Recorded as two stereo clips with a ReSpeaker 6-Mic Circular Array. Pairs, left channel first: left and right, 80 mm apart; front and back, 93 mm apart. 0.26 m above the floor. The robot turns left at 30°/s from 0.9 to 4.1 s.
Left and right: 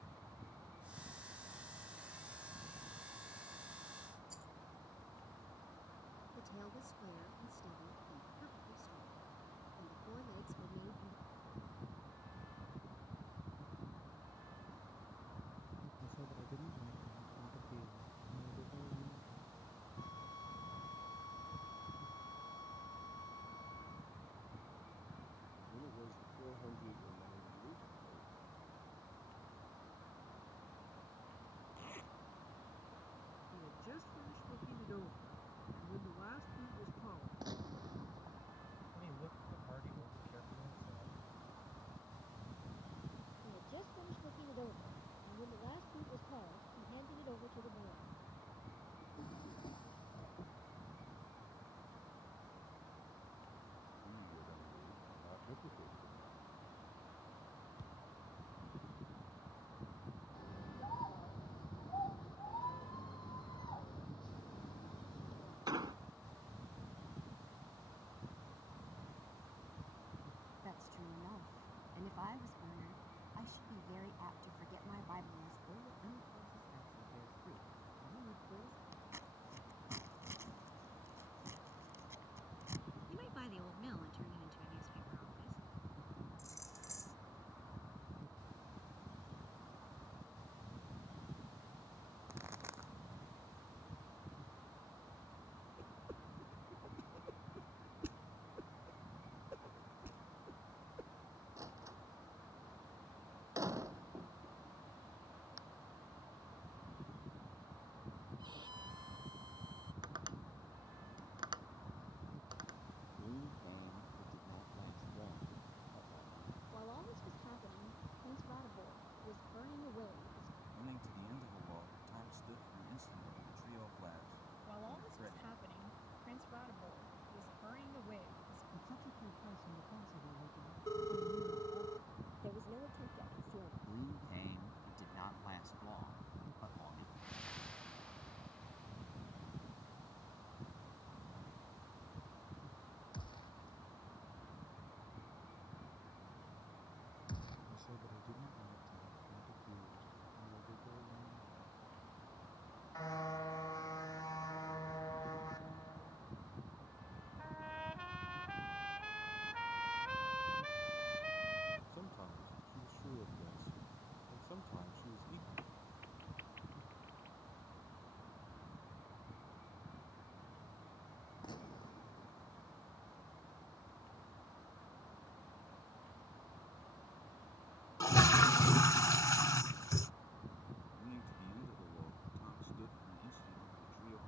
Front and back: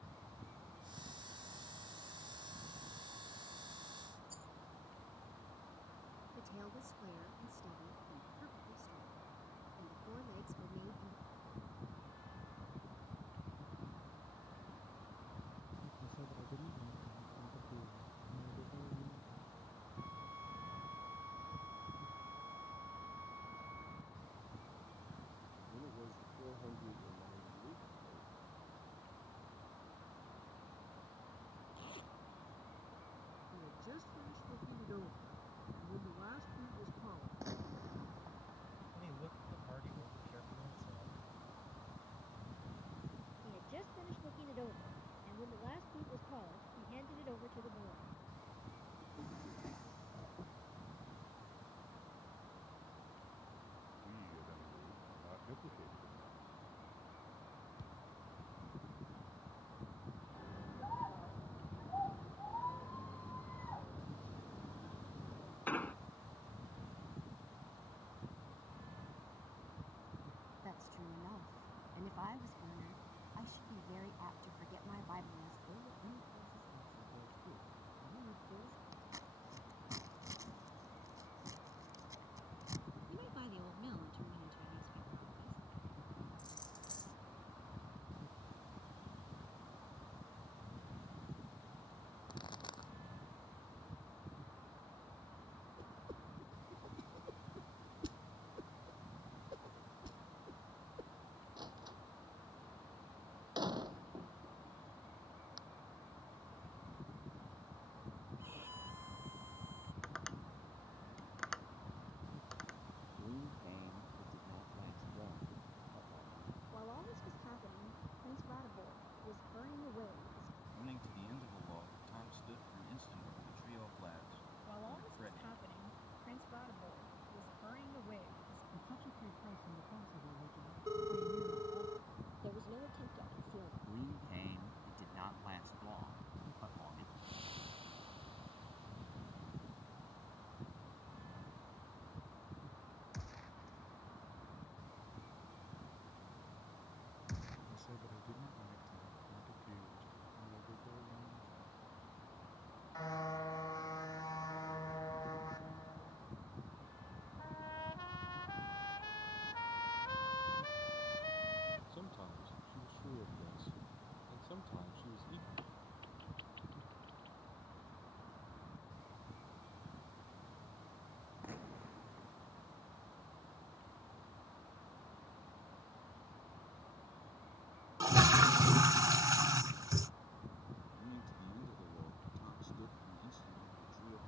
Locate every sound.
4.3 s a rattle: 170° right
6.3 s a woman speaking: 125° left
16.0 s a man speaking: 25° left
19.9 s a flute: 115° left
25.7 s a man speaking: 130° left
31.8 s a zipper: 25° left
33.5 s a woman speaking: 140° left
37.4 s a gunshot: 125° right
39.0 s a man speaking: 90° left
43.4 s a woman speaking: 80° left
49.0 s a drawer: 85° left
54.0 s a man speaking: 125° left
57.8 s a thud: 50° left
60.3 s a scream: 75° left
65.7 s an explosion: 70° right
70.6 s a woman speaking: 130° right
75.7 s a man speaking: 165° right
78.9 s scissors: 135° right
83.1 s a woman speaking: straight behind
86.4 s keys jangling: 40° left
92.3 s a pop: 30° right
95.8 s a whoosh: 150° right
101.6 s a door slam: 140° right
108.4 s a violin: 115° right
110.0 s tapping: 80° right
113.2 s a man speaking: 125° left
116.7 s a woman speaking: 60° left
120.8 s a man speaking: 70° right
124.7 s a woman speaking: 30° right
128.7 s a man speaking: 70° left
130.9 s a phone ringing: 130° left
132.4 s a woman speaking: 150° right
133.9 s a man speaking: 125° left
137.2 s breathing: 170° left
143.1 s a gunshot: 90° left
147.7 s a man speaking: 90° right
152.9 s a car horn: 50° left
157.4 s a trumpet: 15° right
161.9 s a man speaking: 35° left
165.6 s a crack: 150° right
171.4 s a gunshot: 110° left
178.0 s a toilet flushing: 135° left
181.0 s a man speaking: 30° left